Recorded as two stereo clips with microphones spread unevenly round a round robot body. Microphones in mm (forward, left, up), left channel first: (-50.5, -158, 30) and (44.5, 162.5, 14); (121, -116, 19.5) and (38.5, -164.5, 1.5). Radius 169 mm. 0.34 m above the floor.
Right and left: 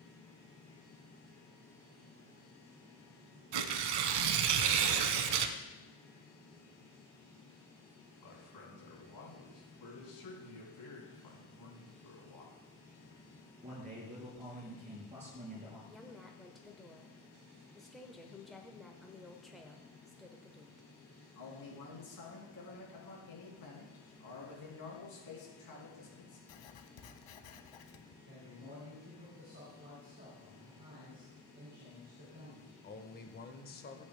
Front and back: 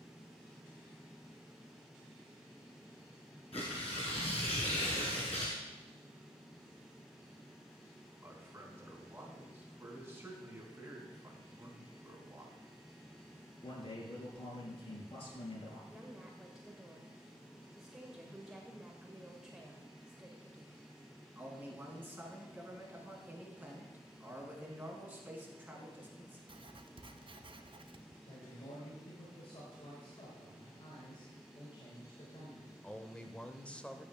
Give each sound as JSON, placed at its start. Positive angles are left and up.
{"t": 3.5, "sound": "tearing paper", "azimuth_deg": 95, "distance_m": 0.7}
{"t": 8.2, "sound": "a man speaking", "azimuth_deg": -85, "distance_m": 4.0}
{"t": 13.6, "sound": "a man speaking", "azimuth_deg": 5, "distance_m": 6.0}
{"t": 15.9, "sound": "a woman speaking", "azimuth_deg": 160, "distance_m": 0.8}
{"t": 21.4, "sound": "a man speaking", "azimuth_deg": -80, "distance_m": 4.0}
{"t": 26.5, "sound": "writing", "azimuth_deg": -120, "distance_m": 0.9}
{"t": 28.3, "sound": "a man speaking", "azimuth_deg": 10, "distance_m": 4.0}
{"t": 32.8, "sound": "a man speaking", "azimuth_deg": -60, "distance_m": 1.0}